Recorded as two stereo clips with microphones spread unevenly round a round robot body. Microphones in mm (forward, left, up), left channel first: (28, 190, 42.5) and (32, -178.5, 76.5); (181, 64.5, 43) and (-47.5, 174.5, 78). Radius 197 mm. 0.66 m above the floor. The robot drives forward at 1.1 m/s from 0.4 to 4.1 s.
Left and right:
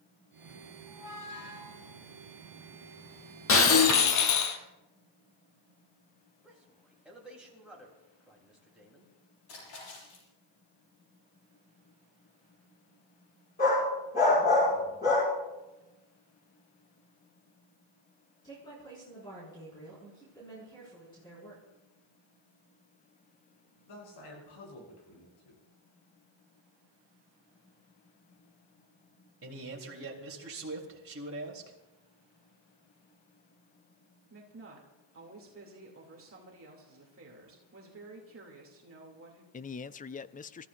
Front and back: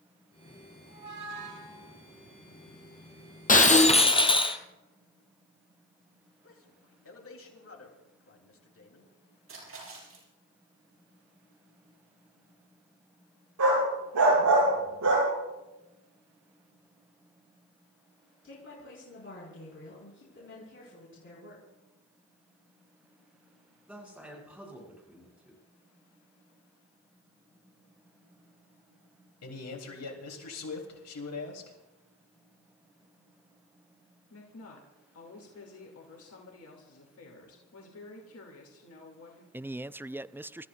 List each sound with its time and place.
0.9 s a squeak: 165° left, 3 m; by 1.9 s 170° left, 4 m
3.5 s breaking glass: 35° left, 2.5 m; by 4.6 s 45° left, 1.8 m
6.4 s a man speaking: straight ahead, 4 m
9.5 s a splash: 125° left, 7.5 m
13.6 s a dog barking: 155° left, 8 m
18.4 s a woman speaking: 10° left, 6 m
23.9 s a man speaking: 70° left, 10 m
29.4 s a man speaking: 35° right, 4 m
34.3 s a woman speaking: 35° right, 3 m
39.5 s a man speaking: 65° left, 0.5 m